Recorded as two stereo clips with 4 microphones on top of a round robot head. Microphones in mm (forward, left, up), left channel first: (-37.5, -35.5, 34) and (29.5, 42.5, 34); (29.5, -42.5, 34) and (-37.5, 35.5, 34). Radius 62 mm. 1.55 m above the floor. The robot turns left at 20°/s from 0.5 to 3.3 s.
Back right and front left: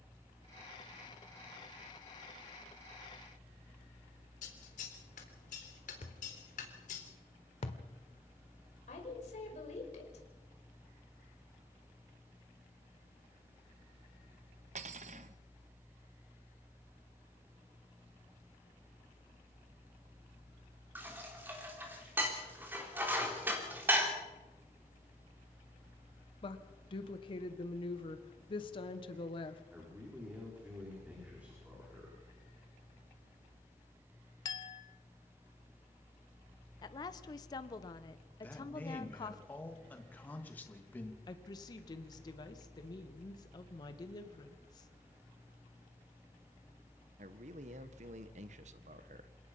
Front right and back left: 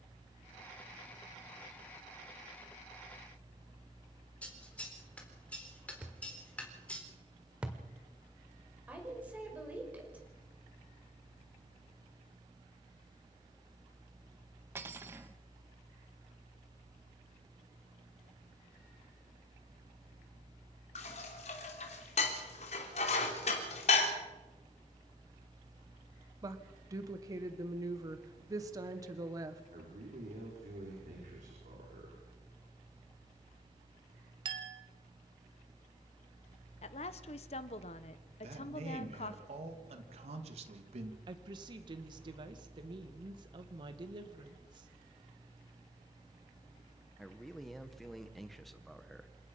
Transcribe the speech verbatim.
I didn't say I believed it. Buck duplicated the maneuver, this time to the left. I really am feeling anxious about her. At last we stumbled on it. A that tumble-down coffin. All unconsciously been. I've perceived in this device the means of my deliverance. I really am feeling anxious about her.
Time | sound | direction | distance
4.4 | scissors | 130° right | 4 m
6.0 | a thud | 150° right | 1.7 m
8.9 | a woman speaking | 155° right | 5.5 m
14.8 | cutlery clinking | 60° left | 1.0 m
20.9 | dishes clattering | 25° right | 3.5 m
26.4 | a woman speaking | 170° right | 1.4 m
29.7 | a man speaking | 125° left | 5.5 m
34.5 | a clink | 175° left | 1.5 m
36.8 | a woman speaking | 75° right | 1.2 m
38.4 | a man speaking | 155° left | 2.5 m
41.3 | a woman speaking | 175° left | 2 m
47.2 | a man speaking | 40° left | 1.4 m